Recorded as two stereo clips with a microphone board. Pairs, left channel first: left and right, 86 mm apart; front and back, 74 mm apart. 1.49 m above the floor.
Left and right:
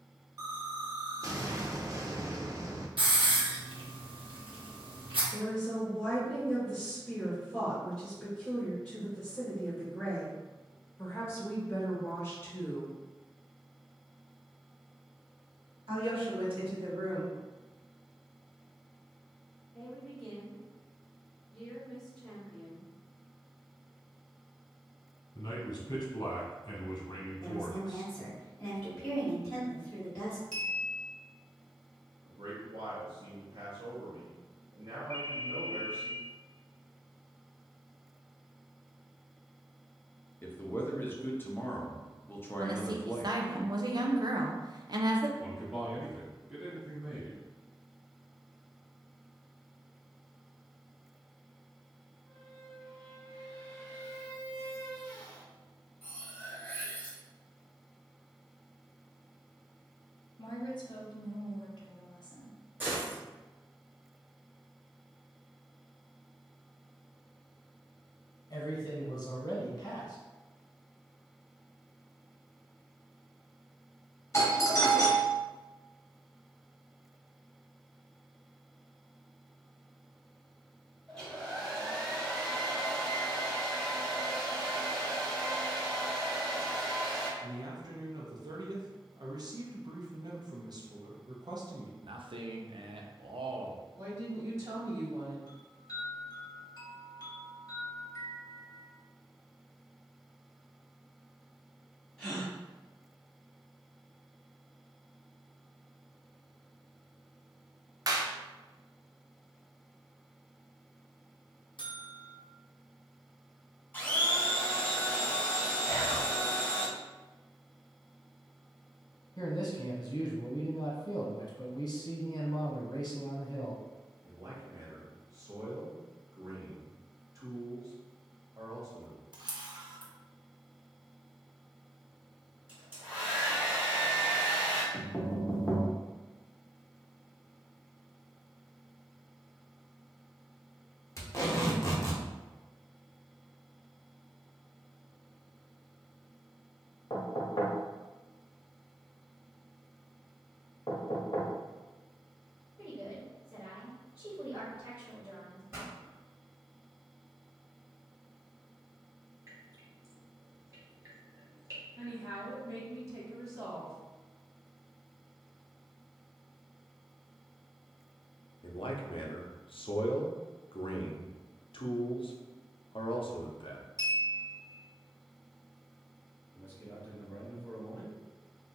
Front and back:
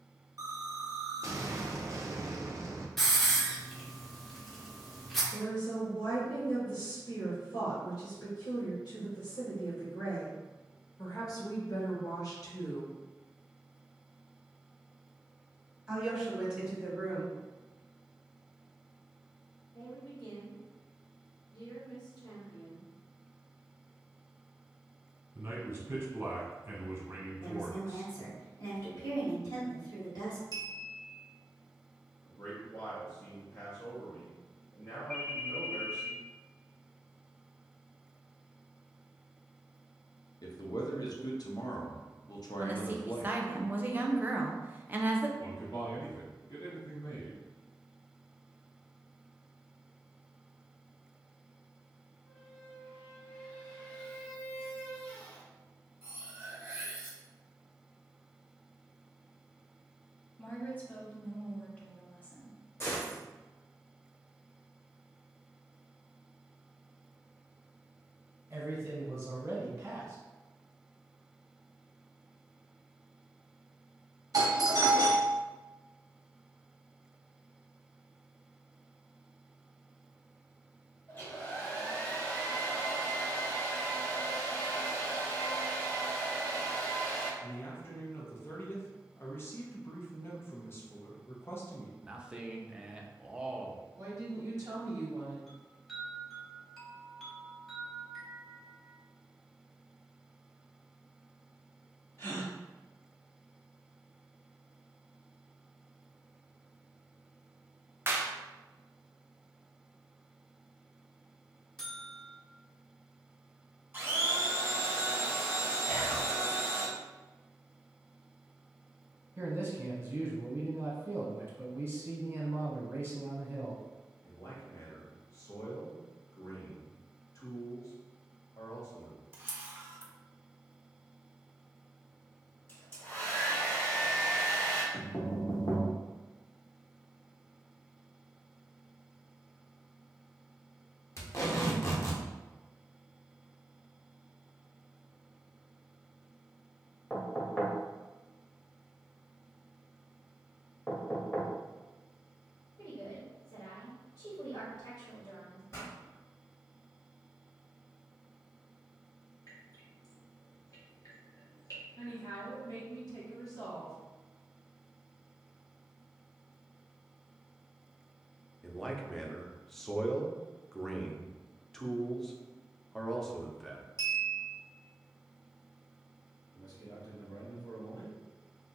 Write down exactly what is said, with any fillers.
There is a widening of the sphere of thought which is peculiar to the vicinity of the gray. Perhaps we'd better wash too. Alyosha went into the room. May we begin? Dear Miss Champion. The night was pitch black and was raining forth. There was no answer, and after peering intently through the dusk, a great while seemed to pass over me, and now I can nowhere see. If the weather is good tomorrow, we'll try another plane. The seat beside him was a young girl, and as the one could buy anything, get anything made. Margaret spoke no word during the lesson. Everything was already passed. In the afternoon of the thirtieth, I received a brief note from Miss Fuller requesting you. Nothing at all. Why didn't you tell me you wanted? Here in this camp, as usual, we do not feel it much, but we see me and Mama racing on the hill. In like manner, soil, grain, tools are also good. Architectural drawings. Anyhow, it made me take a resolve. In like manner, soil, grain, tools are also in fact. You must get out to the Brighton for a moment.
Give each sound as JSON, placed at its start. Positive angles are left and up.
{"t": 0.4, "sound": "an explosion", "azimuth_deg": -135, "distance_m": 0.6}
{"t": 3.0, "sound": "a hiss", "azimuth_deg": -85, "distance_m": 0.9}
{"t": 5.3, "sound": "a woman speaking", "azimuth_deg": 10, "distance_m": 1.2}
{"t": 11.0, "sound": "a woman speaking", "azimuth_deg": 30, "distance_m": 1.0}
{"t": 15.9, "sound": "a woman speaking", "azimuth_deg": -100, "distance_m": 1.2}
{"t": 19.7, "sound": "a woman speaking", "azimuth_deg": 5, "distance_m": 1.4}
{"t": 25.4, "sound": "a man speaking", "azimuth_deg": 125, "distance_m": 1.0}
{"t": 27.4, "sound": "a woman speaking", "azimuth_deg": 15, "distance_m": 1.4}
{"t": 30.5, "sound": "a clink", "azimuth_deg": 15, "distance_m": 1.1}
{"t": 32.2, "sound": "a man speaking", "azimuth_deg": -55, "distance_m": 0.9}
{"t": 35.1, "sound": "a ringtone", "azimuth_deg": 90, "distance_m": 0.9}
{"t": 40.4, "sound": "a man speaking", "azimuth_deg": 25, "distance_m": 0.6}
{"t": 42.6, "sound": "a woman speaking", "azimuth_deg": -120, "distance_m": 0.5}
{"t": 45.4, "sound": "a man speaking", "azimuth_deg": -5, "distance_m": 1.1}
{"t": 52.3, "sound": "a squeak", "azimuth_deg": 50, "distance_m": 1.5}
{"t": 56.0, "sound": "cutlery clinking", "azimuth_deg": 140, "distance_m": 0.8}
{"t": 60.4, "sound": "a woman speaking", "azimuth_deg": 65, "distance_m": 0.9}
{"t": 62.8, "sound": "a gunshot", "azimuth_deg": -30, "distance_m": 1.1}
{"t": 68.5, "sound": "a man speaking", "azimuth_deg": 125, "distance_m": 1.0}
{"t": 74.3, "sound": "a doorbell", "azimuth_deg": 145, "distance_m": 0.6}
{"t": 81.1, "sound": "a hair dryer", "azimuth_deg": 15, "distance_m": 1.4}
{"t": 87.4, "sound": "a man speaking", "azimuth_deg": -55, "distance_m": 0.6}
{"t": 92.0, "sound": "a man speaking", "azimuth_deg": -105, "distance_m": 0.5}
{"t": 94.0, "sound": "a woman speaking", "azimuth_deg": -130, "distance_m": 1.0}
{"t": 95.5, "sound": "a chime", "azimuth_deg": 85, "distance_m": 1.0}
{"t": 102.2, "sound": "a gasp", "azimuth_deg": 10, "distance_m": 1.6}
{"t": 108.1, "sound": "a clap", "azimuth_deg": -125, "distance_m": 0.5}
{"t": 111.8, "sound": "a buzzer", "azimuth_deg": 85, "distance_m": 0.5}
{"t": 113.9, "sound": "a blender", "azimuth_deg": 145, "distance_m": 1.0}
{"t": 115.9, "sound": "whispering", "azimuth_deg": 10, "distance_m": 1.6}
{"t": 119.4, "sound": "a man speaking", "azimuth_deg": 125, "distance_m": 1.0}
{"t": 124.2, "sound": "a man speaking", "azimuth_deg": -40, "distance_m": 1.0}
{"t": 129.3, "sound": "a camera shutter", "azimuth_deg": -120, "distance_m": 0.7}
{"t": 132.7, "sound": "a hair dryer", "azimuth_deg": -30, "distance_m": 1.6}
{"t": 134.9, "sound": "knocking", "azimuth_deg": 20, "distance_m": 0.9}
{"t": 141.2, "sound": "tape being pulled", "azimuth_deg": 40, "distance_m": 0.7}
{"t": 147.1, "sound": "knocking", "azimuth_deg": 75, "distance_m": 0.7}
{"t": 152.8, "sound": "a woman speaking", "azimuth_deg": -20, "distance_m": 1.5}
{"t": 155.7, "sound": "a pop", "azimuth_deg": -35, "distance_m": 1.8}
{"t": 159.5, "sound": "dripping", "azimuth_deg": -40, "distance_m": 1.0}
{"t": 162.0, "sound": "a woman speaking", "azimuth_deg": -35, "distance_m": 1.4}
{"t": 168.6, "sound": "a man speaking", "azimuth_deg": 85, "distance_m": 0.5}
{"t": 174.0, "sound": "a clink", "azimuth_deg": -45, "distance_m": 2.0}
{"t": 176.5, "sound": "a man speaking", "azimuth_deg": 25, "distance_m": 1.3}